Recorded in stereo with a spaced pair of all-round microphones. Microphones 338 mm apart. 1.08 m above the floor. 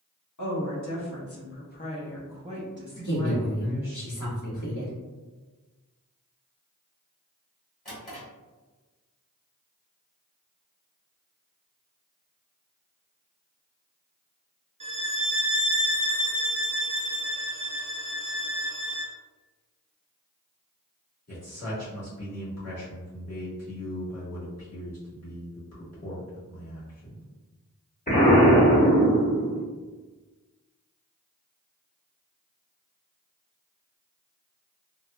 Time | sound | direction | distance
0.4 | a woman speaking | 60° left (ahead or behind) | 1.2 m
3.0 | a woman speaking | 60° left (ahead or behind) | 1.1 m
7.8 | a drawer | 25° left (ahead or behind) | 1.7 m
14.8 | a violin | 65° right (ahead or behind) | 0.7 m
21.3 | a man speaking | 50° left (ahead or behind) | 1.5 m
28.1 | an explosion | 25° left (ahead or behind) | 1.1 m